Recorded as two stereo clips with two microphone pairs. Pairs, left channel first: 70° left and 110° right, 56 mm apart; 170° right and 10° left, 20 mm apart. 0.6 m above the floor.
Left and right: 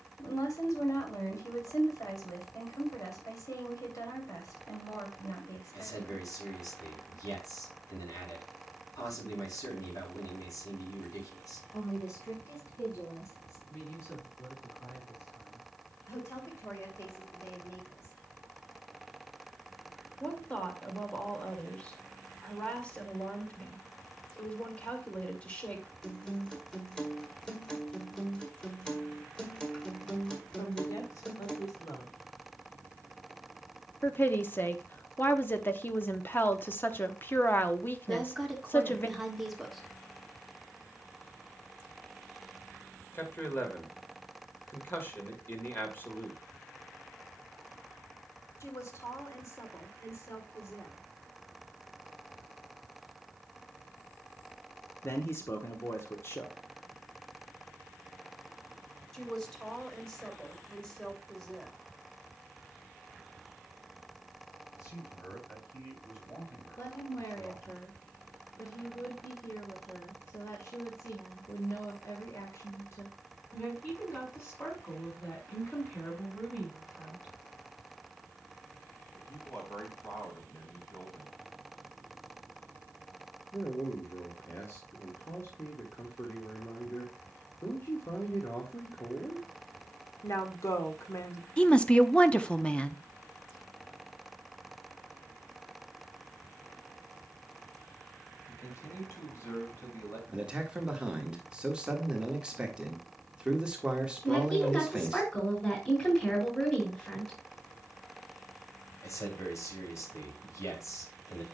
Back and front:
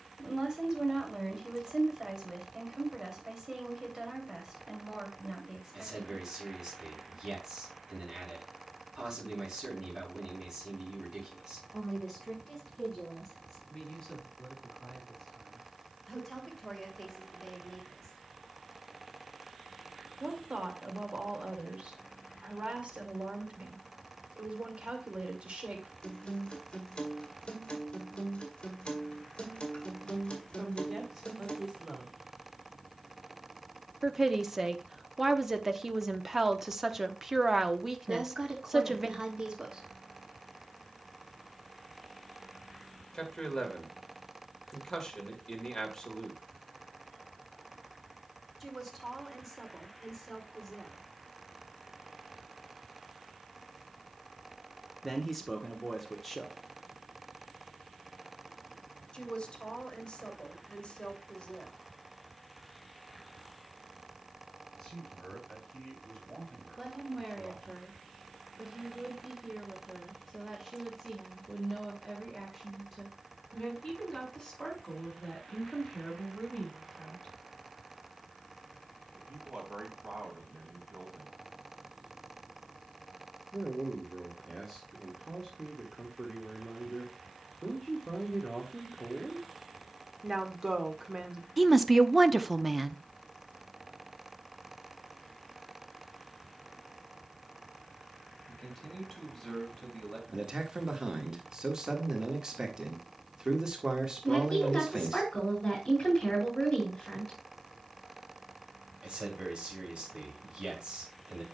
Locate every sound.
0.2 s a woman speaking: 70° left, 3 m
5.7 s a man speaking: 70° left, 4.5 m
11.7 s a woman speaking: 95° left, 4 m
13.7 s a man speaking: 115° left, 5 m
16.1 s a woman speaking: 100° left, 3 m
20.2 s a woman speaking: 5° left, 2 m
26.0 s a guitar: 145° left, 2 m
30.6 s a woman speaking: 75° left, 3.5 m
34.0 s a woman speaking: 70° left, 0.8 m
38.1 s a woman speaking: 25° right, 1.8 m
43.1 s a man speaking: 120° left, 1.9 m
48.6 s a woman speaking: 90° left, 2.5 m
55.0 s a man speaking: 95° left, 1.1 m
59.1 s a woman speaking: 150° left, 2.5 m
64.7 s a man speaking: 110° left, 6.5 m
66.8 s a woman speaking: 90° left, 1.8 m
73.5 s a woman speaking: 115° left, 5.5 m
79.1 s a man speaking: 25° left, 4 m
83.5 s a man speaking: 95° left, 1.7 m
90.2 s a woman speaking: 60° left, 1.4 m
91.6 s a woman speaking: 85° left, 0.5 m
98.5 s a man speaking: 105° left, 3 m
100.3 s a man speaking: 45° right, 1.5 m
104.2 s a woman speaking: 130° left, 5 m
109.0 s a man speaking: 45° left, 3 m